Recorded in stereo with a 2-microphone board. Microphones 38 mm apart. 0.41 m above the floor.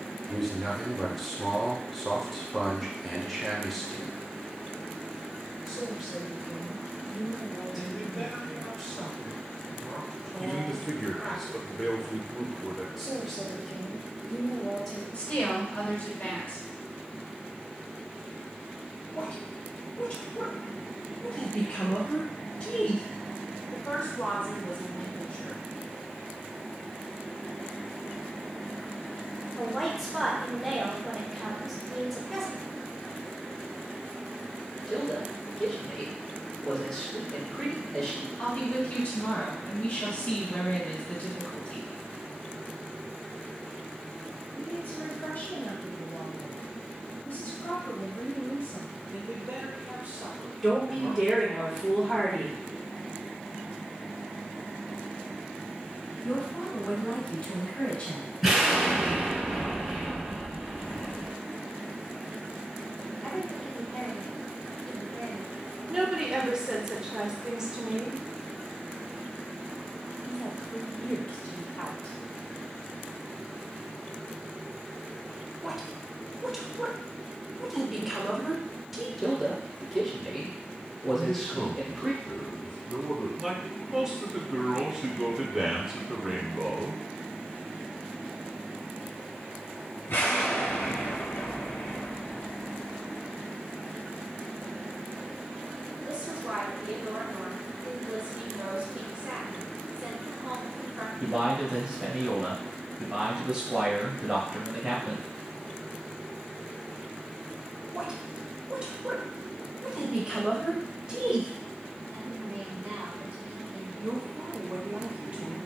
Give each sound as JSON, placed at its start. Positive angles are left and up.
{"t": 0.3, "sound": "a man speaking", "side_deg": 5, "distance_m": 0.9}
{"t": 5.7, "sound": "a woman speaking", "side_deg": -5, "distance_m": 2.0}
{"t": 7.8, "sound": "a man speaking", "side_deg": 5, "distance_m": 1.9}
{"t": 10.4, "sound": "a man speaking", "side_deg": 10, "distance_m": 0.8}
{"t": 13.0, "sound": "a woman speaking", "side_deg": 5, "distance_m": 1.3}
{"t": 15.1, "sound": "a woman speaking", "side_deg": 35, "distance_m": 1.6}
{"t": 19.1, "sound": "a woman speaking", "side_deg": 35, "distance_m": 0.9}
{"t": 23.7, "sound": "a woman speaking", "side_deg": 40, "distance_m": 1.0}
{"t": 29.6, "sound": "a woman speaking", "side_deg": 0, "distance_m": 1.2}
{"t": 34.9, "sound": "a man speaking", "side_deg": 15, "distance_m": 1.5}
{"t": 38.4, "sound": "a woman speaking", "side_deg": 45, "distance_m": 1.8}
{"t": 44.5, "sound": "a woman speaking", "side_deg": 55, "distance_m": 1.7}
{"t": 49.1, "sound": "a man speaking", "side_deg": -50, "distance_m": 1.5}
{"t": 50.6, "sound": "a woman speaking", "side_deg": -5, "distance_m": 1.0}
{"t": 56.2, "sound": "a woman speaking", "side_deg": 35, "distance_m": 1.7}
{"t": 58.4, "sound": "an explosion", "side_deg": -5, "distance_m": 2.5}
{"t": 63.2, "sound": "a woman speaking", "side_deg": 15, "distance_m": 1.7}
{"t": 65.9, "sound": "a woman speaking", "side_deg": -15, "distance_m": 0.8}
{"t": 70.2, "sound": "a woman speaking", "side_deg": 45, "distance_m": 2.0}
{"t": 75.6, "sound": "a woman speaking", "side_deg": -5, "distance_m": 0.9}
{"t": 79.2, "sound": "a man speaking", "side_deg": 5, "distance_m": 0.8}
{"t": 81.1, "sound": "a man speaking", "side_deg": 30, "distance_m": 1.1}
{"t": 83.4, "sound": "a man speaking", "side_deg": -15, "distance_m": 1.0}
{"t": 90.1, "sound": "an explosion", "side_deg": 70, "distance_m": 1.1}
{"t": 96.1, "sound": "a woman speaking", "side_deg": -35, "distance_m": 1.5}
{"t": 101.2, "sound": "a man speaking", "side_deg": -20, "distance_m": 1.5}
{"t": 107.9, "sound": "a woman speaking", "side_deg": -25, "distance_m": 1.4}
{"t": 112.1, "sound": "a woman speaking", "side_deg": -35, "distance_m": 2.0}
{"t": 114.0, "sound": "a woman speaking", "side_deg": -35, "distance_m": 1.2}